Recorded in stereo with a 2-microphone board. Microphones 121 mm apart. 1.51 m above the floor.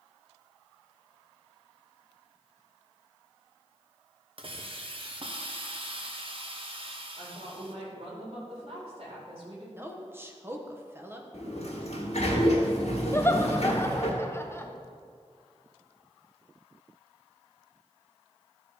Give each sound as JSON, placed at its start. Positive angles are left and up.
{"t": 4.4, "sound": "a hiss", "side_deg": -45, "distance_m": 1.0}
{"t": 7.2, "sound": "a woman speaking", "side_deg": -50, "distance_m": 3.5}
{"t": 9.8, "sound": "a woman speaking", "side_deg": -20, "distance_m": 1.1}
{"t": 11.3, "sound": "a sliding door", "side_deg": 60, "distance_m": 1.8}
{"t": 13.1, "sound": "laughter", "side_deg": 20, "distance_m": 0.8}